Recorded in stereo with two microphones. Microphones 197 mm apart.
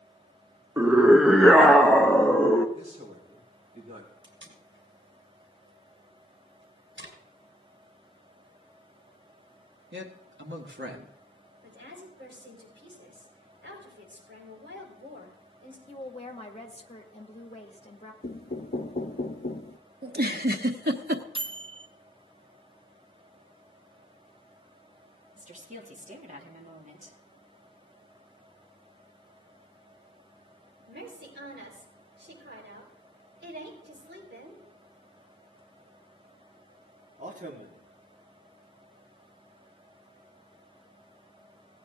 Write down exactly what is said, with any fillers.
This, however, did not. Yet, among friends. But as it burst into pieces, out of it sprang a wild boar. And you will wear my red skirt and blue waist and brown. Mister Skeelty stared at him a moment. Mercy on us, she cried out. It ain't to sleep in. Autumn.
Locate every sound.
0.8 s a scream: 10° right (ahead or behind), 0.7 m; by 2.6 s 10° left (ahead or behind), 1.6 m
2.8 s a man speaking: 35° right (ahead or behind), 3.5 m
4.2 s tape being pulled: 70° right (ahead or behind), 2 m
9.9 s a man speaking: 70° right (ahead or behind), 1.7 m
11.6 s a woman speaking: 70° right (ahead or behind), 4.5 m
15.9 s a woman speaking: 30° left (ahead or behind), 1.6 m
18.2 s knocking: 55° left (ahead or behind), 0.7 m
20.0 s a giggle: 55° right (ahead or behind), 0.9 m
21.4 s a microwave: 25° right (ahead or behind), 0.5 m
25.4 s a woman speaking: 40° right (ahead or behind), 2 m
30.9 s a woman speaking: 60° right (ahead or behind), 4 m
37.2 s a man speaking: 40° right (ahead or behind), 1.9 m